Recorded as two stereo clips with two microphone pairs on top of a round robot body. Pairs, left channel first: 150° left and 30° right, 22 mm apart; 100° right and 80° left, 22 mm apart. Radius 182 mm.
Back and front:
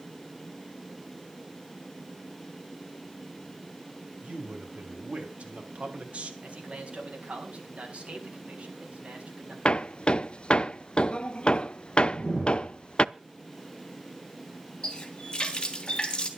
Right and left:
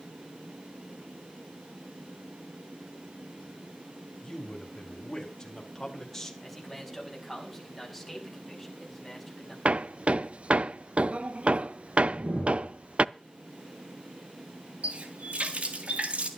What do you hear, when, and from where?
4.2 s a man speaking: 35° right, 4.5 m; by 6.3 s 25° right, 2.5 m
6.4 s a man speaking: 10° right, 5 m
9.7 s hammering: 105° left, 0.6 m
12.1 s a whoosh: 65° left, 5.5 m
14.8 s a running tap: 95° left, 2.5 m